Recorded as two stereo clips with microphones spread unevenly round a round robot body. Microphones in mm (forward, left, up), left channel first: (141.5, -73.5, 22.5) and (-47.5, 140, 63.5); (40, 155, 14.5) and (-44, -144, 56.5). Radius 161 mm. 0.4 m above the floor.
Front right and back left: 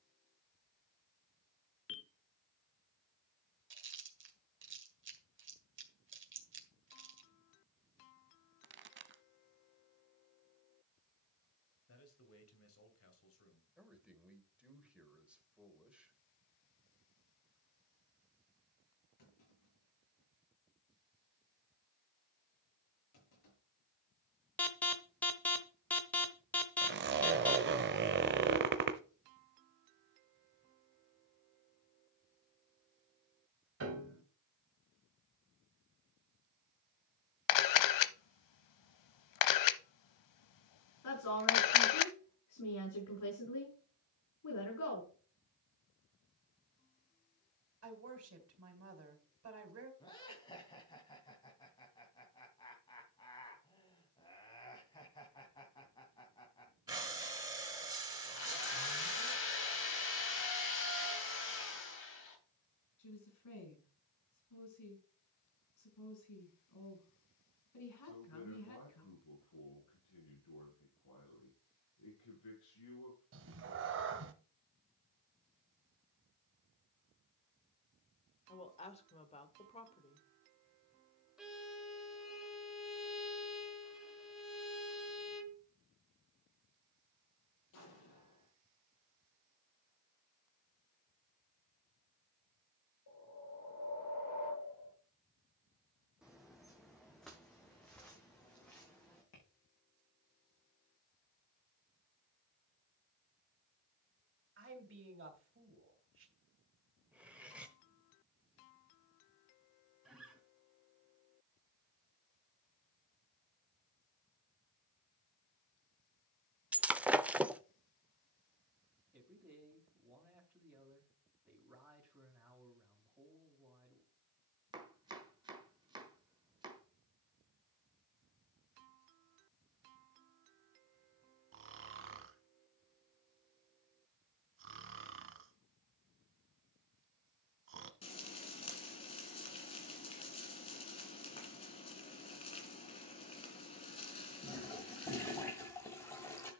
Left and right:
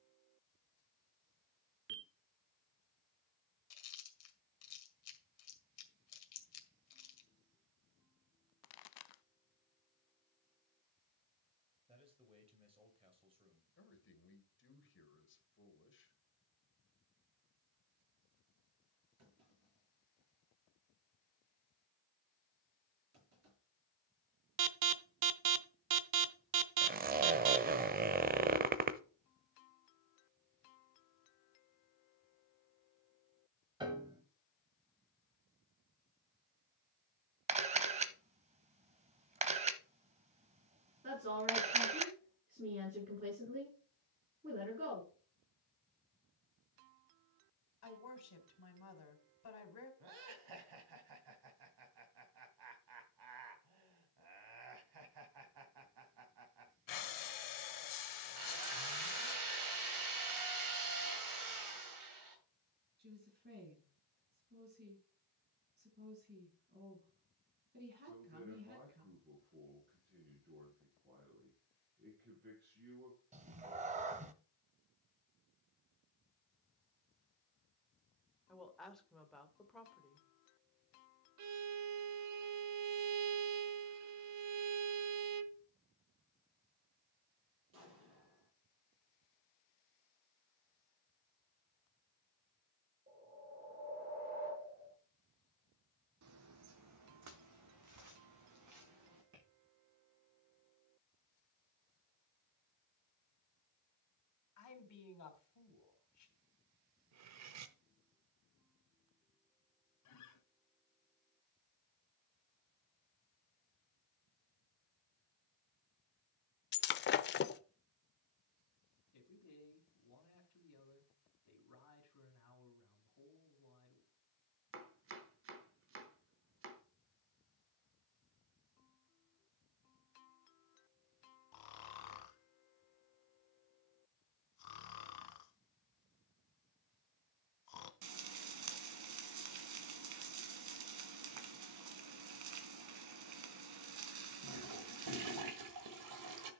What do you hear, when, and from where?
1.9 s a bell: 55° right, 0.8 m
3.7 s chewing: 85° left, 2 m
8.6 s a pop: 85° left, 0.6 m
11.9 s a man speaking: 30° right, 2.5 m
13.8 s a man speaking: 40° left, 2 m
19.2 s a clunk: 65° right, 7 m
24.6 s an alarm: 130° right, 0.8 m
26.8 s a zipper: 170° right, 0.6 m
33.8 s a piano: 175° left, 1.4 m
37.5 s a camera shutter: 35° right, 0.7 m
41.0 s a woman speaking: 40° right, 5.5 m
47.8 s a woman speaking: 95° left, 3 m
50.0 s laughter: 120° right, 2.5 m
56.9 s breathing: 55° left, 3 m
58.4 s a drill: 85° right, 3 m
63.0 s a woman speaking: 45° right, 5 m
68.0 s a man speaking: 50° right, 4.5 m
73.3 s a cat meowing: 175° right, 0.7 m
78.5 s a woman speaking: 5° right, 1.7 m
81.4 s a violin: 135° right, 1.0 m
87.7 s an explosion: 55° right, 6.5 m
93.1 s a whoosh: 45° right, 7.5 m
96.2 s footsteps: 145° right, 1.0 m; by 99.2 s 135° right, 3 m
99.3 s tapping: 55° right, 7 m
104.6 s a man speaking: 85° left, 3.5 m
107.1 s cutlery clinking: 140° right, 0.8 m
110.0 s a guitar: 45° left, 1.6 m
116.7 s breaking glass: 40° left, 0.5 m
119.1 s a man speaking: 50° left, 2.5 m
124.7 s chopping: 150° right, 1.3 m
131.5 s snoring: 85° left, 0.9 m
138.0 s frying: 120° right, 1.4 m
144.4 s a toilet flushing: 125° right, 1.6 m